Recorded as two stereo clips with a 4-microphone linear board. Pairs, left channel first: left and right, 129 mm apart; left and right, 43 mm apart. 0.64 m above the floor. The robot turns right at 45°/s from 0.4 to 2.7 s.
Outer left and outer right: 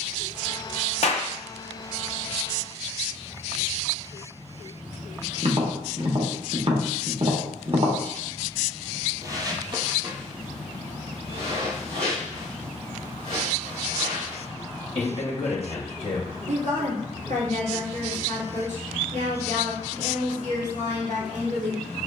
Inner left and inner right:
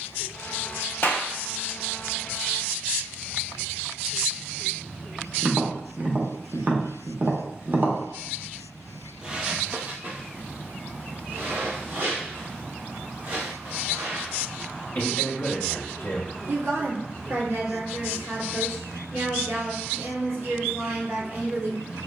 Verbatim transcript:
It's been good at times, too. We've got him, cried Ned Rector as the platypus now galloped, animal's ears lying back angrily.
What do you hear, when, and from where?
1.0 s a clap: 50° left (ahead or behind), 0.6 m; by 1.3 s 55° left (ahead or behind), 0.6 m
5.4 s tapping: 50° right (ahead or behind), 0.8 m
9.2 s footsteps: 25° right (ahead or behind), 0.9 m; by 14.5 s 60° right (ahead or behind), 3.5 m
14.9 s a man speaking: 40° left (ahead or behind), 0.8 m
16.5 s a woman speaking: 65° right (ahead or behind), 1.8 m